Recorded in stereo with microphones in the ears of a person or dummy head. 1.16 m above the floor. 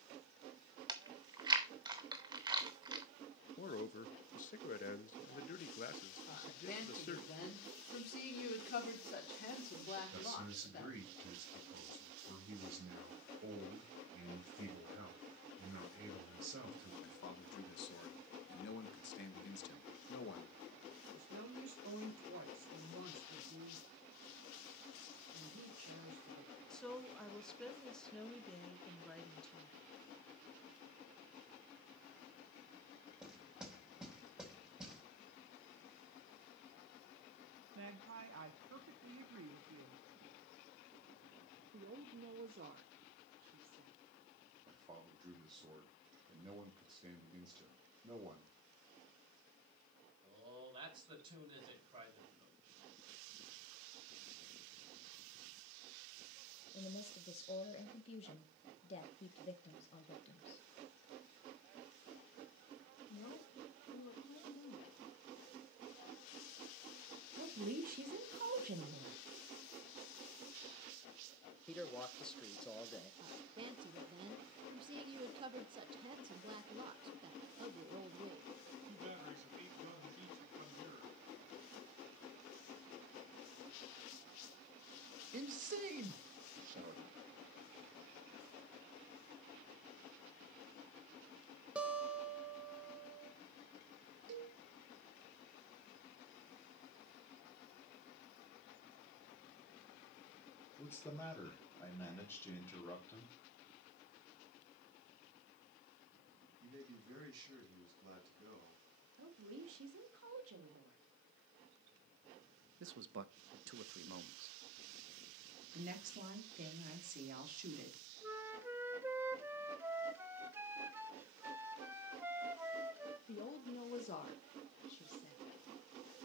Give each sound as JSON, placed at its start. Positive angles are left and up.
{"t": 0.9, "sound": "chewing", "side_deg": -25, "distance_m": 0.7}
{"t": 3.6, "sound": "a man speaking", "side_deg": 40, "distance_m": 0.6}
{"t": 6.3, "sound": "a woman speaking", "side_deg": 60, "distance_m": 4.0}
{"t": 10.1, "sound": "a man speaking", "side_deg": -70, "distance_m": 5.0}
{"t": 17.0, "sound": "a man speaking", "side_deg": 60, "distance_m": 1.4}
{"t": 21.1, "sound": "a woman speaking", "side_deg": -85, "distance_m": 4.0}
{"t": 26.7, "sound": "a woman speaking", "side_deg": 5, "distance_m": 1.5}
{"t": 33.2, "sound": "knocking", "side_deg": 0, "distance_m": 3.0}
{"t": 37.8, "sound": "a woman speaking", "side_deg": -70, "distance_m": 0.8}
{"t": 41.7, "sound": "a woman speaking", "side_deg": -45, "distance_m": 0.7}
{"t": 44.7, "sound": "a man speaking", "side_deg": -25, "distance_m": 2.0}
{"t": 50.2, "sound": "a man speaking", "side_deg": -30, "distance_m": 5.0}
{"t": 56.7, "sound": "a woman speaking", "side_deg": 35, "distance_m": 1.1}
{"t": 63.1, "sound": "a woman speaking", "side_deg": 60, "distance_m": 1.1}
{"t": 67.4, "sound": "a woman speaking", "side_deg": -45, "distance_m": 1.1}
{"t": 71.7, "sound": "a man speaking", "side_deg": 5, "distance_m": 0.9}
{"t": 73.2, "sound": "a woman speaking", "side_deg": -25, "distance_m": 0.7}
{"t": 78.9, "sound": "a man speaking", "side_deg": -40, "distance_m": 6.0}
{"t": 85.3, "sound": "a man speaking", "side_deg": -45, "distance_m": 1.6}
{"t": 91.8, "sound": "a guitar", "side_deg": -5, "distance_m": 1.4}
{"t": 94.3, "sound": "a cowbell", "side_deg": -70, "distance_m": 3.0}
{"t": 100.8, "sound": "a man speaking", "side_deg": 15, "distance_m": 2.5}
{"t": 106.6, "sound": "a man speaking", "side_deg": -70, "distance_m": 6.0}
{"t": 109.2, "sound": "a woman speaking", "side_deg": -85, "distance_m": 1.5}
{"t": 112.8, "sound": "a man speaking", "side_deg": -70, "distance_m": 0.7}
{"t": 115.7, "sound": "a woman speaking", "side_deg": -50, "distance_m": 2.5}
{"t": 118.2, "sound": "a flute", "side_deg": -10, "distance_m": 0.7}
{"t": 123.3, "sound": "a woman speaking", "side_deg": 45, "distance_m": 1.0}